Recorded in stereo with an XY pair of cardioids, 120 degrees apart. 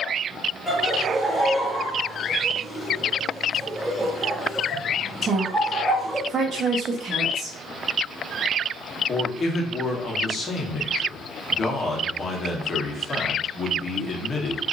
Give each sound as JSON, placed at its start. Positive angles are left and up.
{"t": 0.7, "sound": "laughter", "azimuth_deg": -5, "distance_m": 1.7}
{"t": 5.2, "sound": "a woman speaking", "azimuth_deg": -40, "distance_m": 0.9}
{"t": 9.1, "sound": "a man speaking", "azimuth_deg": 35, "distance_m": 1.2}